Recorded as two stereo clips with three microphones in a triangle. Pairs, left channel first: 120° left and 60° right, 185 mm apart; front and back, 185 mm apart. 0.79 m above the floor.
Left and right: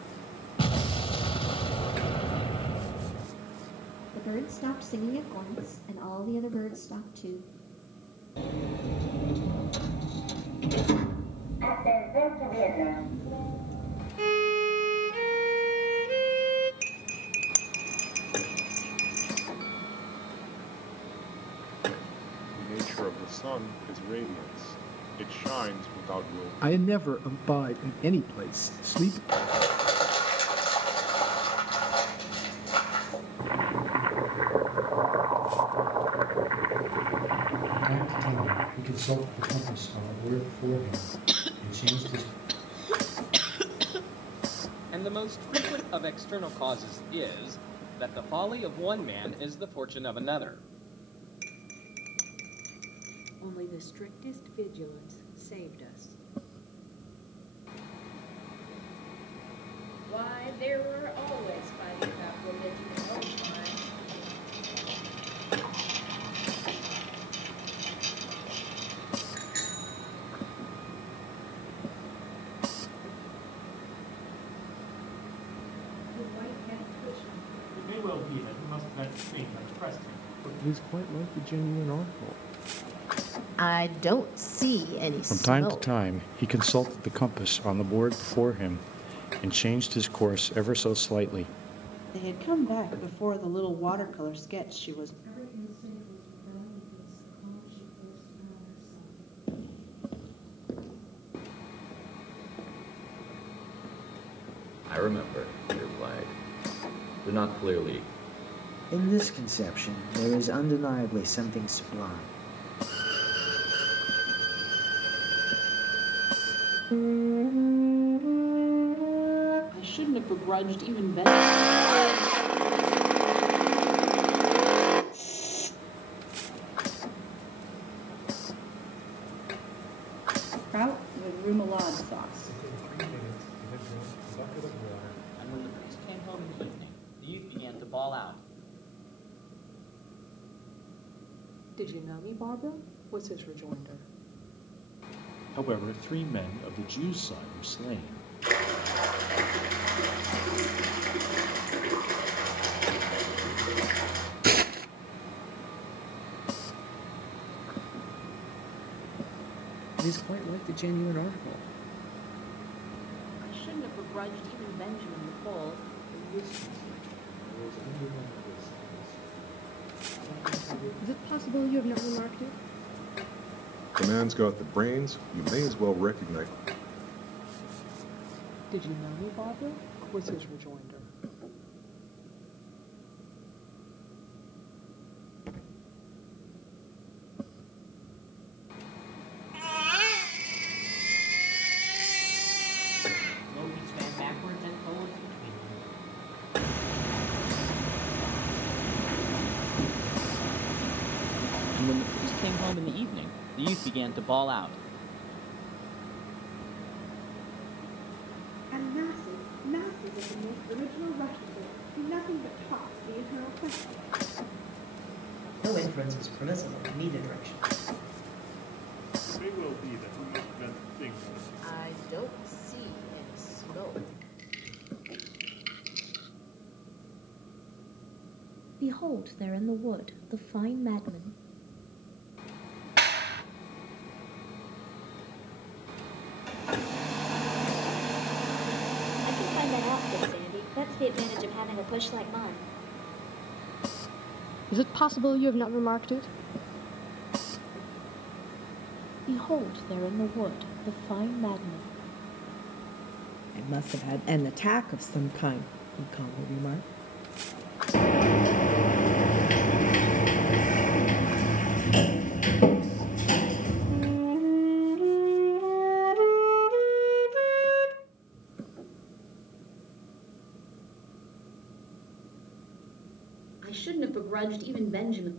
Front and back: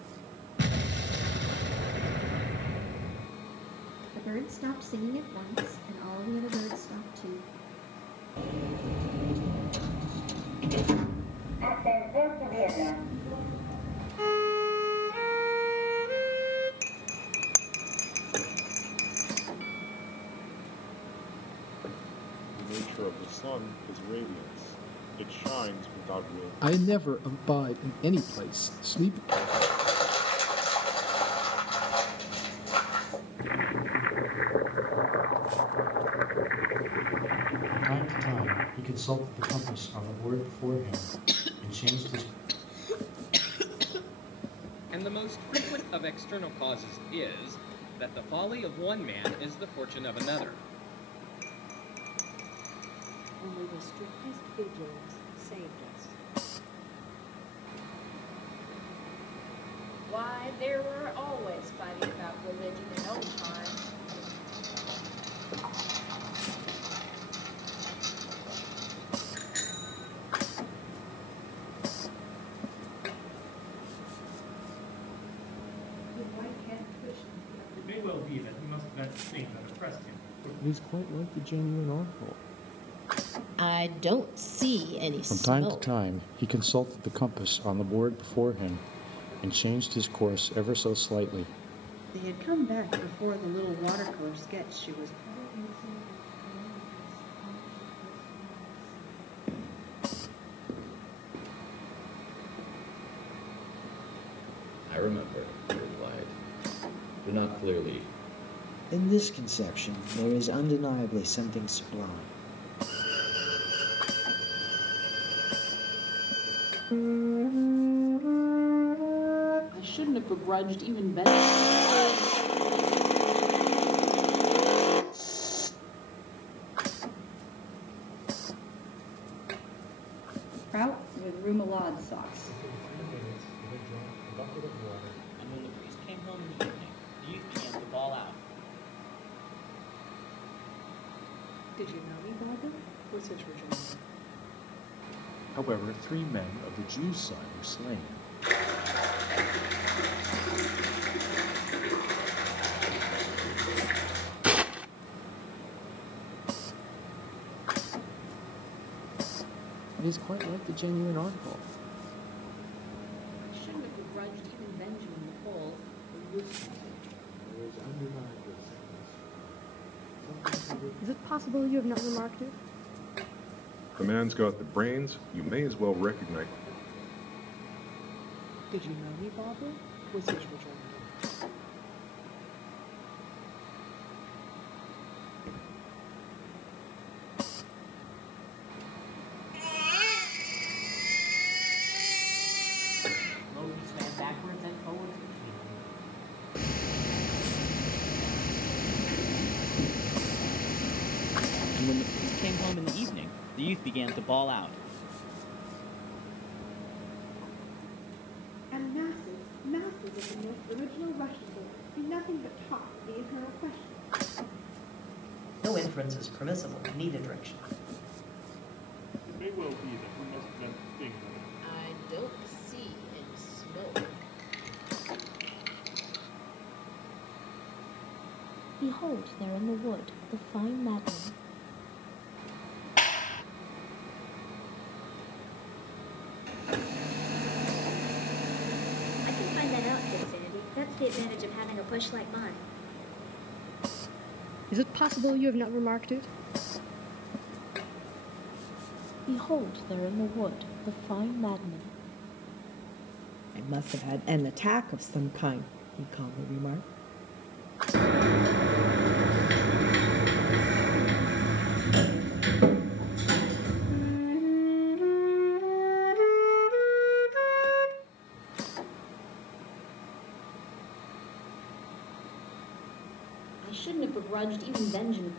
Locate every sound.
0.6 s an explosion: straight behind, 1.2 m
4.2 s a woman speaking: 165° left, 1.7 m
8.4 s a sliding door: 140° left, 4.5 m
14.2 s a violin: 105° right, 1.4 m
16.8 s cutlery clinking: 75° left, 0.7 m
19.6 s a bell: 50° left, 4.5 m
22.6 s a man speaking: 35° left, 1.2 m
26.6 s a man speaking: 50° left, 0.7 m
29.3 s crushing: 60° left, 3 m
33.4 s boiling: 5° left, 1.3 m
37.7 s a man speaking: 90° right, 8 m
41.3 s a cough: 25° left, 1.5 m
44.9 s a man speaking: 5° left, 1.3 m
51.4 s cutlery clinking: 75° right, 1.1 m
53.4 s a woman speaking: 130° left, 1.9 m
60.1 s a woman speaking: 85° left, 3.5 m
63.2 s dripping: 110° right, 2 m
69.3 s a bicycle bell: 90° right, 8 m
76.2 s a woman speaking: 35° right, 8.5 m
77.8 s a man speaking: 10° left, 8.5 m
80.6 s a man speaking: 40° left, 0.6 m
83.6 s a woman speaking: 170° right, 1.0 m
85.3 s a man speaking: 160° right, 0.6 m
92.1 s a woman speaking: 175° left, 1.7 m
95.2 s a woman speaking: 75° right, 8 m
99.5 s footsteps: 80° left, 0.9 m; by 104.8 s 160° right, 6 m
104.9 s a man speaking: 140° right, 3.5 m
108.9 s a man speaking: 45° left, 1.4 m
112.9 s a violin: 140° left, 4 m
116.9 s a flute: 110° right, 1.5 m
119.7 s a woman speaking: 65° left, 2.5 m
121.3 s a drill: 15° left, 1.2 m
125.1 s a hiss: 70° left, 0.5 m
130.7 s a woman speaking: 25° right, 2 m
132.4 s a man speaking: 135° left, 5 m
135.4 s a man speaking: 55° left, 4 m
141.8 s a woman speaking: 5° left, 2.5 m
145.6 s a man speaking: 65° left, 1.5 m
148.4 s a splash: 20° right, 4.5 m
154.4 s tearing paper: 100° right, 0.8 m
160.0 s a man speaking: 115° left, 1.0 m
163.4 s a woman speaking: 155° right, 3.5 m
166.1 s a man speaking: 80° left, 3 m
171.0 s a woman speaking: 105° left, 0.7 m
174.0 s a man speaking: 110° right, 1.1 m
178.7 s a woman speaking: 125° right, 1.4 m
185.5 s a thud: 155° right, 4.5 m
189.5 s a baby crying: 140° right, 6.5 m
193.5 s a man speaking: 110° right, 7 m
196.6 s ticking: 40° left, 0.6 m
201.8 s a man speaking: 10° right, 0.6 m
208.7 s a woman speaking: 35° right, 2.5 m
215.6 s a man speaking: 90° right, 5.5 m
219.3 s a man speaking: 140° left, 2.5 m
221.6 s a woman speaking: 45° left, 2.5 m
224.2 s a crack: 20° right, 3 m
228.8 s a woman speaking: 50° right, 1.3 m
233.0 s a clap: 40° right, 1.2 m
236.5 s a hair dryer: 150° right, 3.5 m
239.2 s a woman speaking: 5° right, 2.5 m
244.7 s a woman speaking: straight behind, 0.5 m
249.3 s a woman speaking: 60° left, 1.4 m
253.6 s a woman speaking: 145° left, 0.7 m
257.9 s a sliding door: 170° left, 0.5 m
263.9 s a flute: 5° right, 1.4 m
273.6 s a woman speaking: 55° right, 3.5 m